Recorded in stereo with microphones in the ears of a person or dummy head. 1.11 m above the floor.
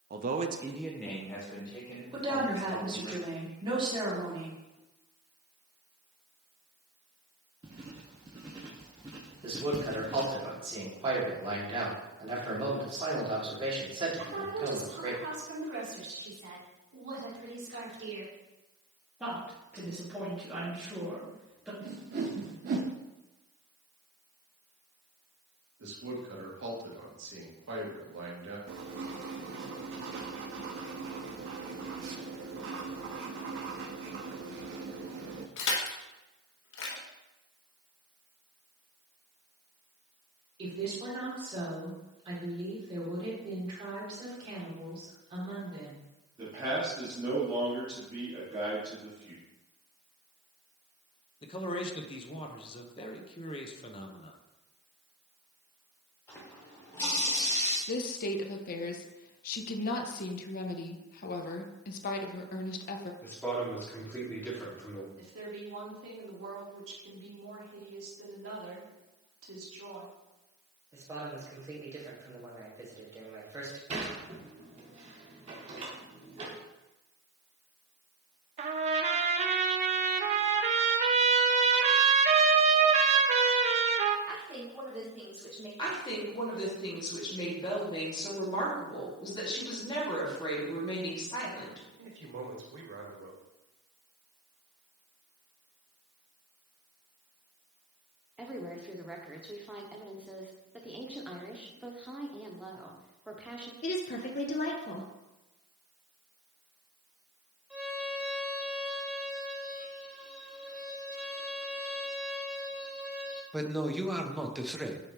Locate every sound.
0.1 s a man speaking: 45° right (ahead or behind), 0.7 m; by 3.1 s 30° left (ahead or behind), 3.5 m
2.1 s a woman speaking: 25° right (ahead or behind), 2.5 m
7.6 s writing: 15° right (ahead or behind), 0.6 m
9.4 s a man speaking: 30° right (ahead or behind), 2.5 m
14.2 s a woman speaking: 70° right (ahead or behind), 3 m
19.2 s a woman speaking: 10° right (ahead or behind), 2.0 m
21.8 s a whoosh: 45° right (ahead or behind), 0.8 m
25.8 s a man speaking: 65° right (ahead or behind), 1.8 m
28.7 s writing: 70° right (ahead or behind), 0.9 m
35.6 s crushing: 75° left (ahead or behind), 1.5 m
40.6 s a woman speaking: 30° right (ahead or behind), 3 m
46.4 s a man speaking: 25° right (ahead or behind), 1.7 m
51.4 s a man speaking: 30° left (ahead or behind), 0.7 m
56.3 s a running tap: 15° left (ahead or behind), 2 m
57.9 s a woman speaking: 60° left (ahead or behind), 0.8 m
63.2 s a man speaking: 15° left (ahead or behind), 2.0 m
65.2 s a woman speaking: 75° right (ahead or behind), 2 m
70.9 s a man speaking: 15° right (ahead or behind), 1.7 m
73.9 s a sliding door: 35° right (ahead or behind), 1.6 m
78.6 s a trumpet: 35° right (ahead or behind), 0.5 m
84.3 s a woman speaking: 10° right (ahead or behind), 2.5 m
85.8 s a woman speaking: 25° left (ahead or behind), 2 m
92.0 s a man speaking: 65° right (ahead or behind), 1.4 m
98.4 s a woman speaking: 10° right (ahead or behind), 0.8 m
103.8 s a woman speaking: 40° left (ahead or behind), 0.6 m
107.7 s a violin: 10° right (ahead or behind), 0.9 m
113.5 s a man speaking: centre (ahead or behind), 0.8 m